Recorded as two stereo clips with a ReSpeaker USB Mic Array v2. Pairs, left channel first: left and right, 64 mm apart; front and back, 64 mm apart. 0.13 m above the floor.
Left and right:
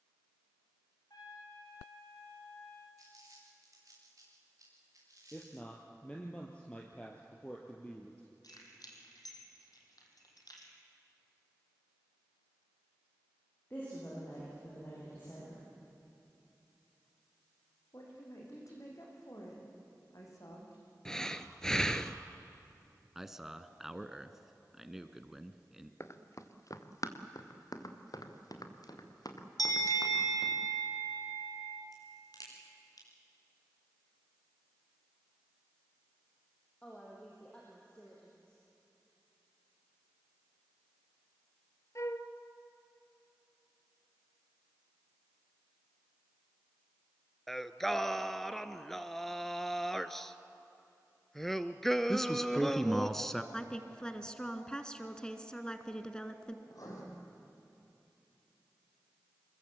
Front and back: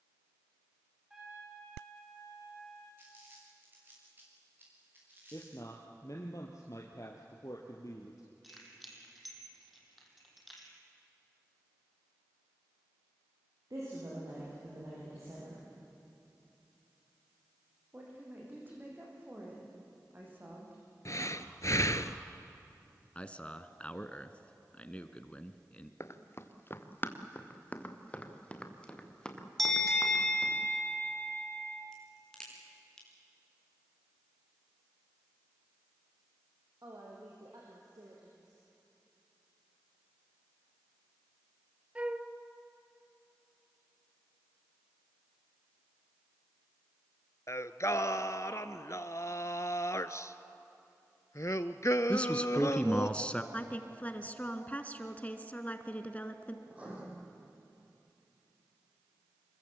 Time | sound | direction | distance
1.1 | a trumpet | 95° left | 6.5 m
3.0 | crumpling | 125° right | 8 m
5.3 | a man speaking | 20° left | 2.5 m
8.4 | keys jangling | 90° left | 4 m
13.7 | a woman speaking | 145° left | 8.5 m
17.9 | a woman speaking | 120° left | 7.5 m
21.1 | breathing | 10° left | 0.9 m
23.1 | a man speaking | 20° right | 1.1 m
26.0 | running footsteps | 45° left | 1.7 m
29.6 | a bell | 90° left | 2.5 m
31.9 | a crack | 80° left | 7 m
36.8 | a woman speaking | 160° left | 4.5 m
42.0 | a flute | 110° left | 1.2 m
47.5 | singing | 5° left | 0.7 m
52.1 | a man speaking | 15° left | 1.0 m
53.5 | a woman speaking | 25° left | 1.5 m
56.7 | writing | 110° left | 6.5 m